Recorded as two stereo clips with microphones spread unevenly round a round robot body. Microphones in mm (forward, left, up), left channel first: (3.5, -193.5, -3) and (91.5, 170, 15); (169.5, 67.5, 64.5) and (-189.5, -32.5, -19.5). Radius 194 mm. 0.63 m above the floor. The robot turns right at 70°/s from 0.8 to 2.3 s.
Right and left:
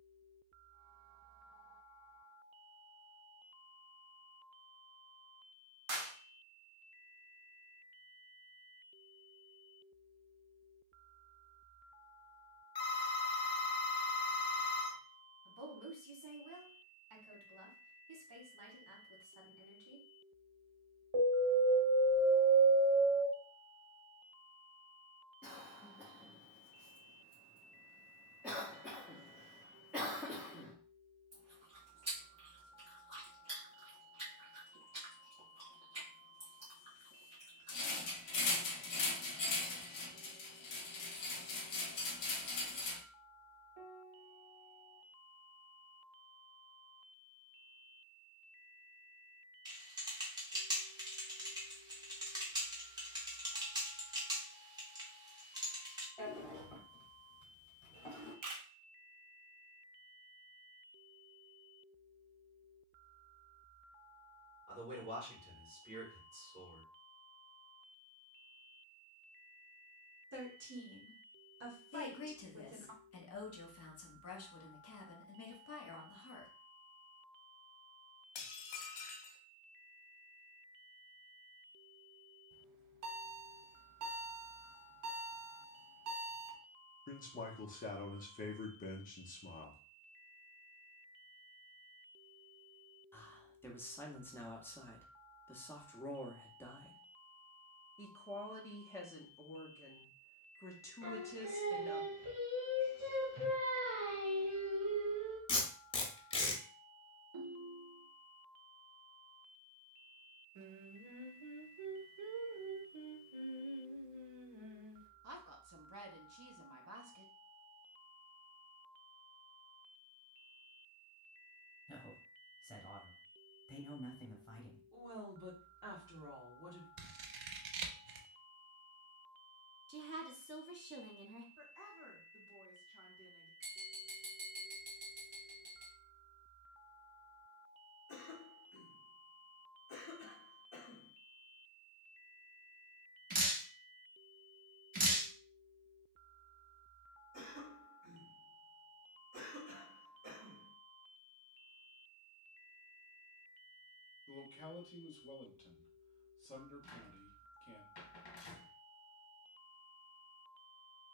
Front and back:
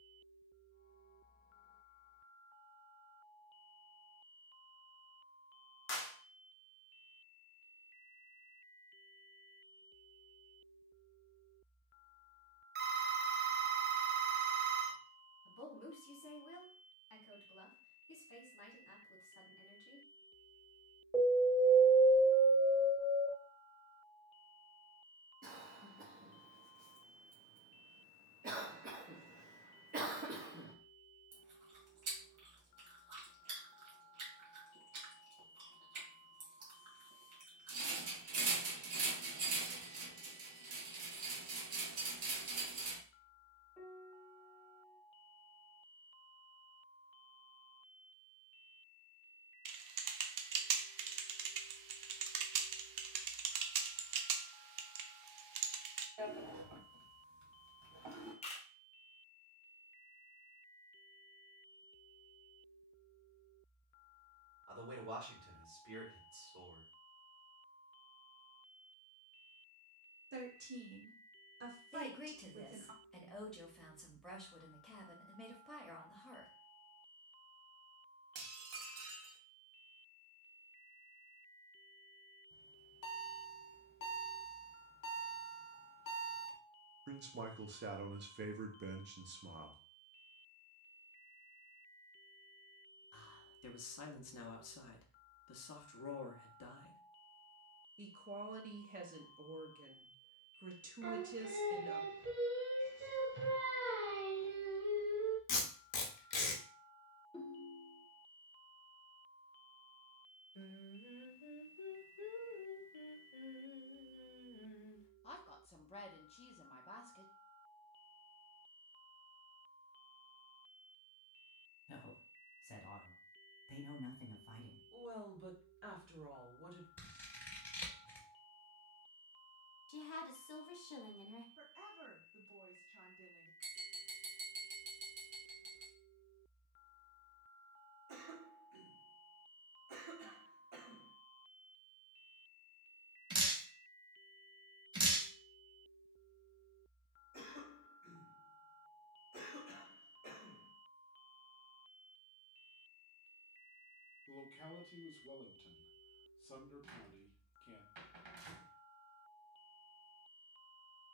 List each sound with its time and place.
5.9 s a clap: 80° left, 1.2 m
12.8 s a phone ringing: 170° right, 0.5 m
15.4 s a woman speaking: 65° left, 1.6 m
21.1 s an alarm: 105° left, 1.7 m
25.4 s a cough: 165° left, 1.1 m
31.3 s chewing: 150° left, 1.6 m
37.7 s a rattle: 130° right, 1.2 m
43.8 s a piano: 105° left, 0.9 m
49.6 s typing on a keyboard: 155° left, 0.6 m
56.2 s a drawer: straight behind, 1.8 m
58.4 s a camera shutter: 95° left, 0.9 m
64.7 s a man speaking: 150° left, 2.5 m
70.3 s a woman speaking: 140° left, 1.4 m
71.9 s a woman speaking: 90° right, 1.0 m
78.3 s dishes clattering: 120° right, 0.8 m
82.5 s a bell: 60° left, 1.1 m
87.1 s a man speaking: 155° right, 0.7 m
93.1 s a man speaking: 25° right, 0.7 m
98.0 s a woman speaking: 175° right, 0.8 m
101.0 s singing: 130° left, 0.9 m
105.5 s tape being pulled: 35° right, 1.0 m
107.3 s a ringtone: 100° left, 0.9 m
110.5 s singing: 35° left, 0.7 m
115.2 s a woman speaking: 100° left, 0.8 m
121.9 s a man speaking: 30° right, 1.3 m
124.9 s a woman speaking: 160° left, 1.5 m
127.0 s scissors: 90° left, 0.6 m
129.9 s a woman speaking: 20° left, 1.1 m
131.6 s a woman speaking: 165° left, 2.5 m
133.6 s tapping: 140° left, 1.6 m
138.1 s a cough: 155° right, 1.2 m
143.3 s dripping: 140° left, 0.9 m
147.3 s a cough: 140° left, 2.5 m
154.3 s a man speaking: 70° right, 1.0 m
156.8 s a cupboard door: 140° right, 1.5 m